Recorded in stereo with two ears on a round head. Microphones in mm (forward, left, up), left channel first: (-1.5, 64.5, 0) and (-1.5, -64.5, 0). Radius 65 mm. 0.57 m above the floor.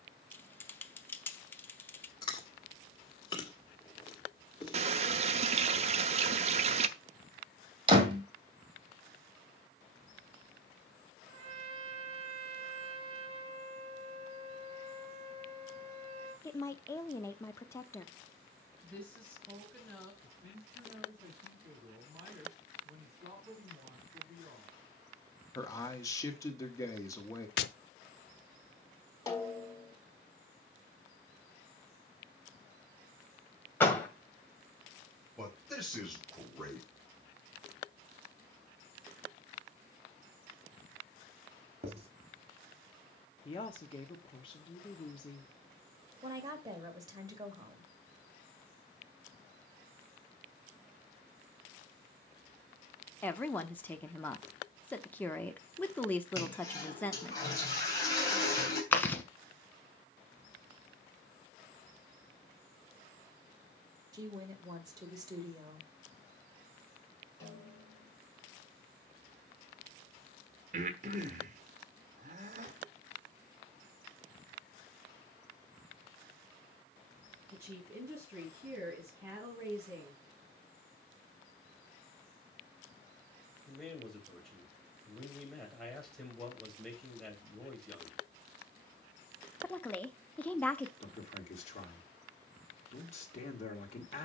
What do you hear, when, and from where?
0.3 s typing on a keyboard: 15° left (ahead or behind), 0.7 m
2.2 s chewing: 30° left (ahead or behind), 1.7 m
4.7 s a running tap: 45° right (ahead or behind), 0.6 m
7.9 s a door slam: 35° right (ahead or behind), 1.8 m
11.3 s a trumpet: 45° right (ahead or behind), 1.5 m
16.4 s a woman speaking: 20° left (ahead or behind), 0.6 m
18.8 s a woman speaking: 10° left (ahead or behind), 4 m
20.2 s a man speaking: 25° right (ahead or behind), 5.5 m
25.6 s a man speaking: 25° left (ahead or behind), 1.2 m
27.6 s tapping: 85° left, 0.6 m
29.3 s a snare drum: 25° left (ahead or behind), 1.5 m
33.8 s a door slam: 15° left (ahead or behind), 2 m
35.4 s a man speaking: centre (ahead or behind), 3 m
41.8 s writing: 45° right (ahead or behind), 1.8 m
43.5 s a woman speaking: 35° left (ahead or behind), 1.0 m
46.2 s a woman speaking: 25° right (ahead or behind), 2 m
53.2 s a woman speaking: 15° left (ahead or behind), 0.9 m
56.4 s a toilet flushing: 25° left (ahead or behind), 3 m
58.9 s chewing: 15° left (ahead or behind), 1.3 m
64.1 s a woman speaking: 25° right (ahead or behind), 2 m
67.4 s a snare drum: 20° left (ahead or behind), 4.5 m
70.7 s breathing: 55° right (ahead or behind), 1.3 m
77.5 s a woman speaking: 20° right (ahead or behind), 4.5 m
83.7 s a man speaking: 5° left (ahead or behind), 3.5 m
89.6 s a woman speaking: 10° left (ahead or behind), 0.7 m
91.0 s a man speaking: 45° left (ahead or behind), 1.7 m